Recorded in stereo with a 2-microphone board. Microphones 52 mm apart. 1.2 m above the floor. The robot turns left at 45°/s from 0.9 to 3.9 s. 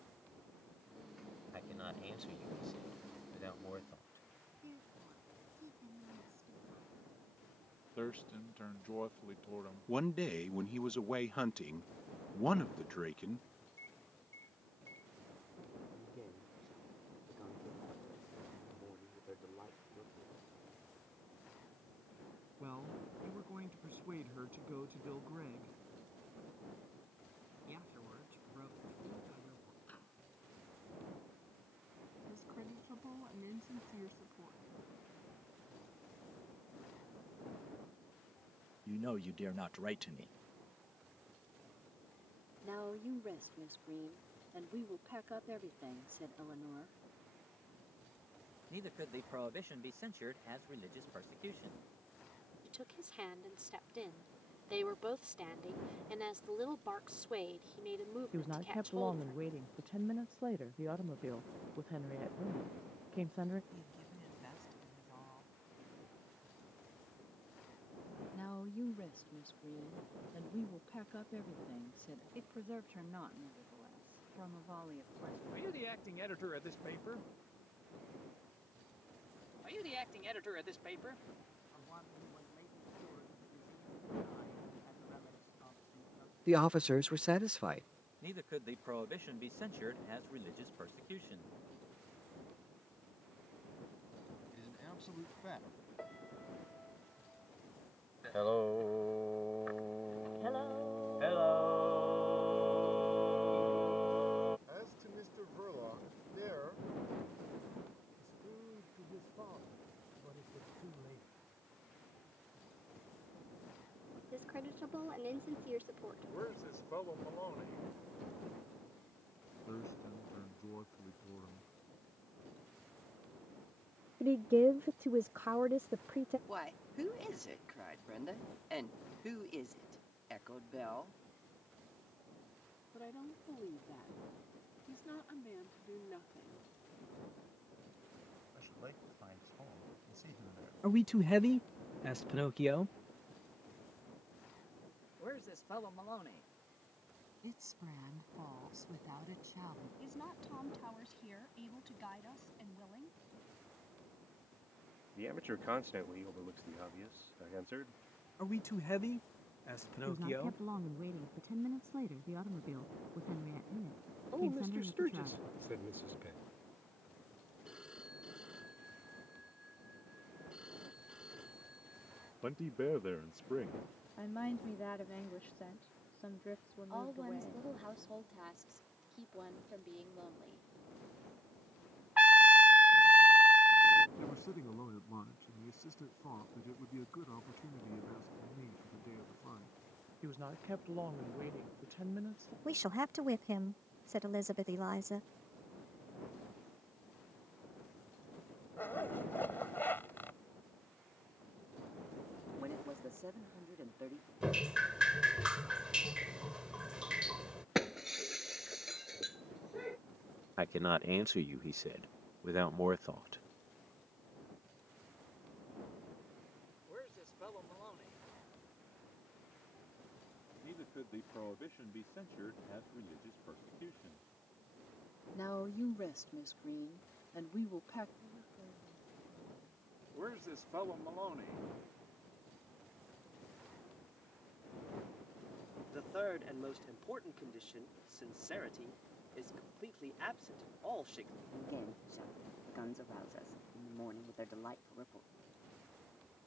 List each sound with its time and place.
1.5 s a man speaking: 135° right; by 4.2 s 115° left
4.6 s a woman speaking: 60° right (ahead or behind)
8.0 s a man speaking: 30° left (ahead or behind)
9.9 s a man speaking: 15° left (ahead or behind)
13.8 s a microwave: 90° left
15.9 s a man speaking: 10° left (ahead or behind)
22.6 s a man speaking: 35° right (ahead or behind)
27.7 s a man speaking: 40° right (ahead or behind)
29.8 s a microwave: 30° left (ahead or behind)
32.3 s a woman speaking: 55° right (ahead or behind)
38.9 s a man speaking: 10° right (ahead or behind)
42.6 s a woman speaking: 45° right (ahead or behind)
48.7 s a man speaking: 65° right (ahead or behind)
52.6 s a woman speaking: 20° right (ahead or behind)
58.3 s a woman speaking: 25° right (ahead or behind)
63.7 s a woman speaking: 10° left (ahead or behind)
68.3 s a woman speaking: 30° left (ahead or behind)
72.3 s a woman speaking: 35° right (ahead or behind)
75.5 s a man speaking: 70° left (ahead or behind)
79.6 s a man speaking: 15° right (ahead or behind)
81.7 s a man speaking: 55° left (ahead or behind)
86.5 s a man speaking: 20° right (ahead or behind)
88.2 s a man speaking: 55° right (ahead or behind)
94.5 s a man speaking: 15° left (ahead or behind)
96.0 s a piano: 15° left (ahead or behind)
98.2 s singing: 5° right (ahead or behind)
104.7 s a man speaking: 80° right
108.2 s a man speaking: 75° right (ahead or behind)
114.3 s a woman speaking: 40° right (ahead or behind)
116.3 s a man speaking: 65° left (ahead or behind)
119.7 s a man speaking: 75° left (ahead or behind)
124.2 s a woman speaking: 45° right (ahead or behind)
126.5 s a woman speaking: 5° right (ahead or behind)
132.9 s a woman speaking: 45° left (ahead or behind)
138.6 s a man speaking: 85° right
140.8 s a man speaking: 5° right (ahead or behind)
145.2 s a man speaking: 70° left (ahead or behind)
147.4 s a woman speaking: 85° right
150.0 s a woman speaking: 10° left (ahead or behind)
155.2 s a man speaking: 45° right (ahead or behind)
158.4 s a man speaking: 55° left (ahead or behind)
160.1 s a woman speaking: 55° right (ahead or behind)
164.3 s a man speaking: 40° right (ahead or behind)
167.7 s a phone ringing: 15° right (ahead or behind)
172.4 s a man speaking: 15° right (ahead or behind)
174.2 s a woman speaking: 35° left (ahead or behind)
176.9 s a woman speaking: 15° right (ahead or behind)
182.2 s a trumpet: 30° right (ahead or behind)
184.2 s a man speaking: 70° left (ahead or behind)
190.2 s a woman speaking: 60° right (ahead or behind)
192.7 s a woman speaking: 70° right (ahead or behind)
198.8 s a zipper: 40° left (ahead or behind)
202.6 s a man speaking: 55° right (ahead or behind)
204.4 s dripping: 15° right (ahead or behind)
207.8 s breaking glass: 5° right (ahead or behind)
210.6 s a man speaking: 85° right
216.9 s a man speaking: 15° left (ahead or behind)
220.6 s a man speaking: 70° left (ahead or behind)
225.3 s a woman speaking: 75° left (ahead or behind)
228.2 s a woman speaking: 60° right (ahead or behind)
230.1 s a man speaking: 65° right (ahead or behind)
235.9 s a man speaking: 15° right (ahead or behind)
241.5 s a man speaking: 80° left